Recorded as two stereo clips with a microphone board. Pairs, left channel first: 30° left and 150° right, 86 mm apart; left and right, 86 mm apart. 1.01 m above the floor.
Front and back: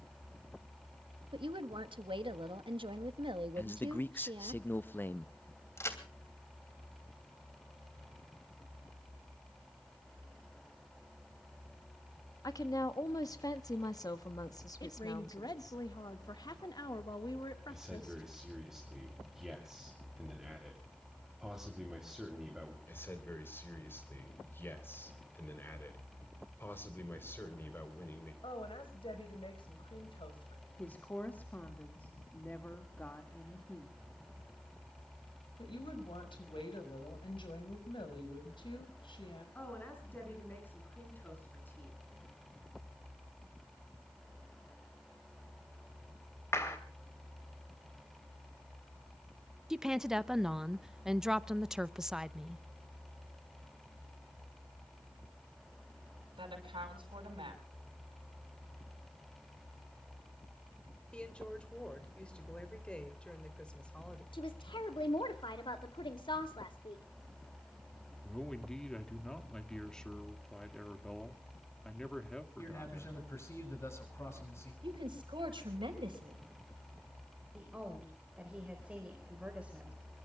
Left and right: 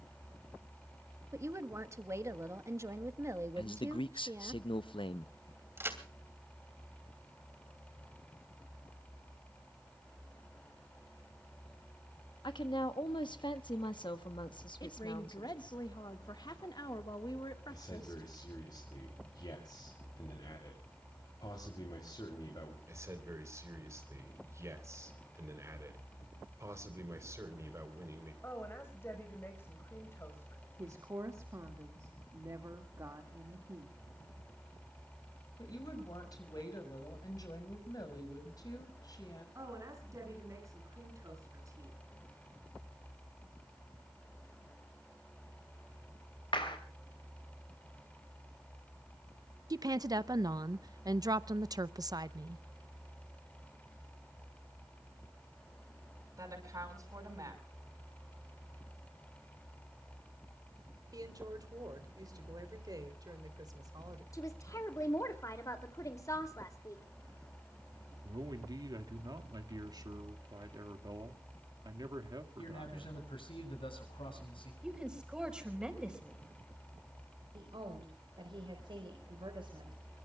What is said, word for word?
But you would want to wait a little and join with Millie, wouldn't you? And the Greeks signal flame. I can now almost fancy myself amongst the Swiss mountains. It rained dreadfully hard for half an hour while we were at breakfast. I said very seriously, yes, and then added, possibly my certainty about... I said very seriously, yes, and then added, possibly my certainty about winning the... Oh, and asked Debbie to make some cream toast. His correspondence never got any heat. But you would want to wait a little and join with Millie, wouldn't you? She asked. Oh, and asked Debbie to make some cream toast for tea. He panted up anon and dropped on the turf beside me. That accounts for the map. He and George Ward used to go every day during the Christmas holiday. She was terribly mortified about the pudding sauce last week. No, indeed, I do not, my dear sir, replied Arabella. I never have forgotten. Your Majesty perceived the vessel crossing the sea. You can score tremendously. He owned that he had seen advertisements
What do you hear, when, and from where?
1.3 s a woman speaking: 145° right, 1.3 m
3.6 s a man speaking: 95° left, 0.7 m
5.8 s a crack: 30° right, 2.5 m
12.4 s a woman speaking: 70° left, 1.5 m
14.8 s a woman speaking: 60° left, 1.6 m
17.7 s a man speaking: 125° left, 3 m
22.9 s a man speaking: 35° right, 4 m
28.4 s a woman speaking: 30° left, 5 m
30.8 s a woman speaking: 40° right, 2.0 m
35.6 s a woman speaking: 50° left, 5.5 m
39.5 s a woman speaking: 40° right, 9.5 m
46.5 s a clap: 85° left, 3.5 m
49.7 s a woman speaking: 65° right, 0.6 m
56.4 s a woman speaking: 135° right, 6 m
61.1 s a woman speaking: 50° right, 3.5 m
64.3 s a woman speaking: 40° left, 2.5 m
68.2 s a man speaking: 50° right, 2.0 m
72.6 s a man speaking: 90° left, 7 m
74.8 s a woman speaking: 170° right, 4.5 m
77.5 s a woman speaking: 75° right, 4 m